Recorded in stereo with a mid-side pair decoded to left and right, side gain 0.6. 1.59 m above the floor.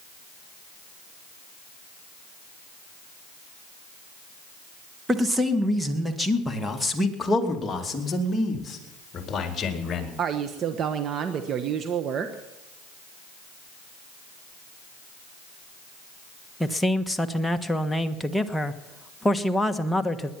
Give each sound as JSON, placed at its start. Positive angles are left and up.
{"t": 5.1, "sound": "a man speaking", "azimuth_deg": -20, "distance_m": 2.0}
{"t": 10.2, "sound": "a woman speaking", "azimuth_deg": -45, "distance_m": 1.3}
{"t": 16.6, "sound": "a man speaking", "azimuth_deg": 5, "distance_m": 1.3}